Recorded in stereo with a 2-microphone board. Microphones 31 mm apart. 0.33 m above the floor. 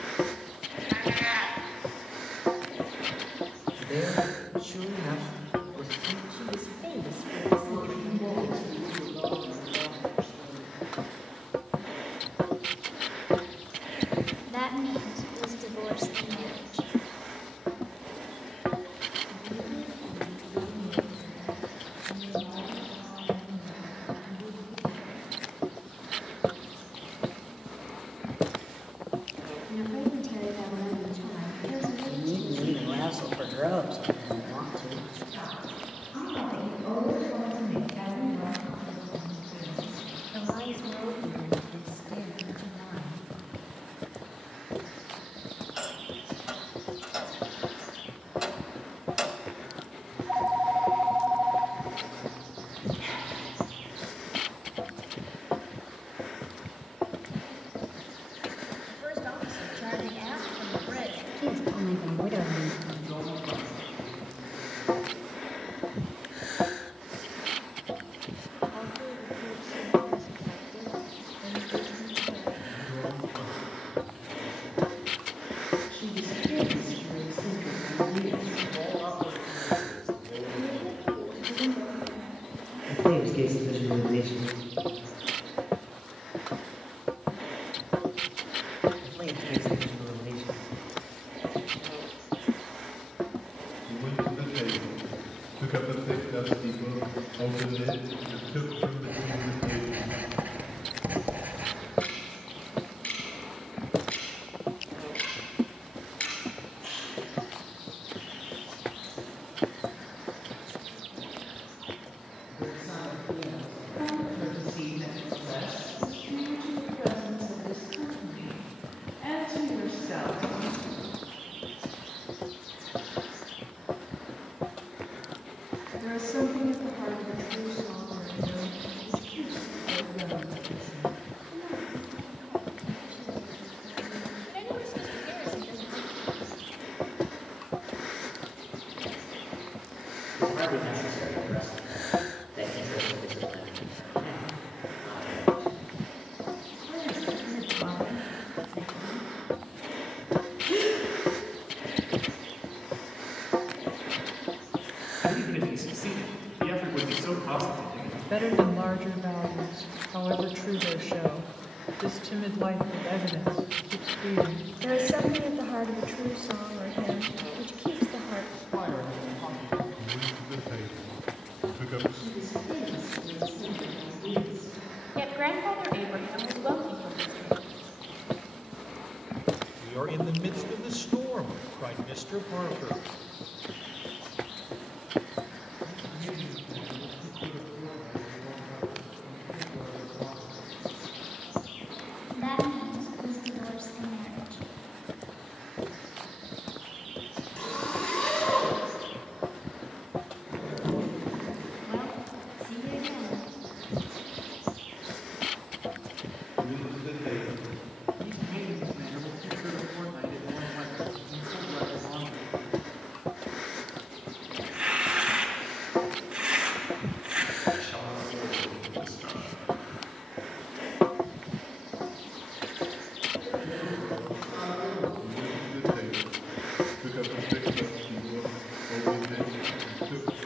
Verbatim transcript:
There, sure enough, was King. He was famous for his military What do ability. you love about your story? That meant his divorce and marriage. Previously, you mentioned you like harmony and good people. In a fragmentary Babylonian tribe, there's a way You to. need to wrestle for grubs if you don't want to. I always want to make everyone understand things. Her eyes were open and staring into mine. The first officer charging aft from the bridge. She's only been widowed. Don't question Parker appeared so disconnected. Things became clear. Don't question She was famous for eccentric ideas. Small opportunities lower A famous case of visualization. A flame's case of visualization. He went to the table, took up a thick, dusty book, opened it, and took from between the pages. The sound of pianos. Common courtesy, nevertheless, is for you to the presence of this company and to yourself. There is something at the heart of a true songwriter which keeps the heart young to listen. The night was getting cold and chilly, and But I noticed Mister Garrison doesn't like keys. It's hardly necessary to dress like that. The interests of discipline are tend, not opposed. Where is the good father? Is it he? And even if he succeeded, the effort would be so costly to him and Better than larger values, however true their show. This timid life of evidence keeps fleeting. There is something at the heart of a true song or hymn which keeps the heart. The squire has been talking. He went to the table, took up. She was famous for eccentric ideas. Yet Grandfather Abraham was wealthy from his day. We are in the midst of the storm, cried Mister Parker. This wind can only put a forehead in warm weather and cold weather water. That meant his divorce and marriage. Well, see you again. He went to the table. These maintenance men will keep good a fortnight in warm weather, in cold weather longer. I shall look forward to the discussion. He went to the table, took up a thick, dusty book, opened it, and took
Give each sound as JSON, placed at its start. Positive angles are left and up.
{"t": 0.9, "sound": "a cat meowing", "side_deg": -40, "distance_m": 1.5}
{"t": 3.8, "sound": "a man speaking", "side_deg": -5, "distance_m": 0.9}
{"t": 6.3, "sound": "a woman speaking", "side_deg": -40, "distance_m": 1.3}
{"t": 7.6, "sound": "a woman speaking", "side_deg": 25, "distance_m": 6.5}
{"t": 14.5, "sound": "a woman speaking", "side_deg": 10, "distance_m": 0.8}
{"t": 19.3, "sound": "a woman speaking", "side_deg": 40, "distance_m": 6.0}
{"t": 24.9, "sound": "a snare drum", "side_deg": 60, "distance_m": 3.0}
{"t": 29.7, "sound": "a woman speaking", "side_deg": 25, "distance_m": 2.5}
{"t": 32.1, "sound": "a man speaking", "side_deg": -30, "distance_m": 1.1}
{"t": 35.3, "sound": "a woman speaking", "side_deg": 50, "distance_m": 6.0}
{"t": 40.3, "sound": "a woman speaking", "side_deg": 55, "distance_m": 2.0}
{"t": 45.8, "sound": "a rattle", "side_deg": -20, "distance_m": 0.7}
{"t": 50.1, "sound": "a phone ringing", "side_deg": -30, "distance_m": 0.9}
{"t": 53.0, "sound": "whispering", "side_deg": 35, "distance_m": 5.0}
{"t": 58.9, "sound": "a woman speaking", "side_deg": -25, "distance_m": 1.9}
{"t": 61.4, "sound": "a woman speaking", "side_deg": 0, "distance_m": 1.0}
{"t": 62.8, "sound": "a man speaking", "side_deg": 60, "distance_m": 2.5}
{"t": 68.7, "sound": "a woman speaking", "side_deg": 5, "distance_m": 0.9}
{"t": 72.6, "sound": "a man speaking", "side_deg": 5, "distance_m": 5.0}
{"t": 75.9, "sound": "a woman speaking", "side_deg": 55, "distance_m": 4.5}
{"t": 78.7, "sound": "a man speaking", "side_deg": 20, "distance_m": 1.9}
{"t": 80.5, "sound": "a woman speaking", "side_deg": 35, "distance_m": 4.5}
{"t": 82.9, "sound": "a man speaking", "side_deg": 45, "distance_m": 5.0}
{"t": 89.0, "sound": "a man speaking", "side_deg": -40, "distance_m": 1.2}
{"t": 93.9, "sound": "a man speaking", "side_deg": 45, "distance_m": 1.5}
{"t": 99.0, "sound": "writing", "side_deg": -80, "distance_m": 1.2}
{"t": 102.0, "sound": "ticking", "side_deg": 45, "distance_m": 3.5}
{"t": 106.8, "sound": "a splash", "side_deg": 30, "distance_m": 6.5}
{"t": 112.5, "sound": "a man speaking", "side_deg": 55, "distance_m": 3.0}
{"t": 114.0, "sound": "a woman speaking", "side_deg": 50, "distance_m": 3.0}
{"t": 120.4, "sound": "a drawer", "side_deg": 45, "distance_m": 0.9}
{"t": 126.0, "sound": "a woman speaking", "side_deg": 30, "distance_m": 3.0}
{"t": 131.5, "sound": "a woman speaking", "side_deg": -50, "distance_m": 2.0}
{"t": 134.5, "sound": "a woman speaking", "side_deg": 40, "distance_m": 1.7}
{"t": 140.3, "sound": "a man speaking", "side_deg": 75, "distance_m": 5.5}
{"t": 146.9, "sound": "a woman speaking", "side_deg": 20, "distance_m": 3.0}
{"t": 150.6, "sound": "a gasp", "side_deg": 75, "distance_m": 5.5}
{"t": 155.2, "sound": "a man speaking", "side_deg": 15, "distance_m": 3.5}
{"t": 158.3, "sound": "a woman speaking", "side_deg": -15, "distance_m": 1.0}
{"t": 164.8, "sound": "a woman speaking", "side_deg": -40, "distance_m": 1.1}
{"t": 168.5, "sound": "a man speaking", "side_deg": 45, "distance_m": 1.9}
{"t": 170.0, "sound": "a man speaking", "side_deg": -35, "distance_m": 1.2}
{"t": 172.1, "sound": "a woman speaking", "side_deg": 15, "distance_m": 5.5}
{"t": 175.2, "sound": "a woman speaking", "side_deg": -55, "distance_m": 1.7}
{"t": 179.8, "sound": "a man speaking", "side_deg": 5, "distance_m": 0.8}
{"t": 185.8, "sound": "a man speaking", "side_deg": 35, "distance_m": 5.0}
{"t": 192.3, "sound": "a woman speaking", "side_deg": 40, "distance_m": 3.0}
{"t": 197.6, "sound": "a zipper", "side_deg": 45, "distance_m": 2.5}
{"t": 201.9, "sound": "a woman speaking", "side_deg": 60, "distance_m": 3.0}
{"t": 206.6, "sound": "a man speaking", "side_deg": 70, "distance_m": 6.0}
{"t": 208.2, "sound": "a man speaking", "side_deg": -55, "distance_m": 1.8}
{"t": 214.6, "sound": "tearing paper", "side_deg": -30, "distance_m": 1.7}
{"t": 217.7, "sound": "a man speaking", "side_deg": 25, "distance_m": 4.0}
{"t": 223.4, "sound": "a man speaking", "side_deg": 60, "distance_m": 5.5}
{"t": 225.2, "sound": "a man speaking", "side_deg": -55, "distance_m": 1.6}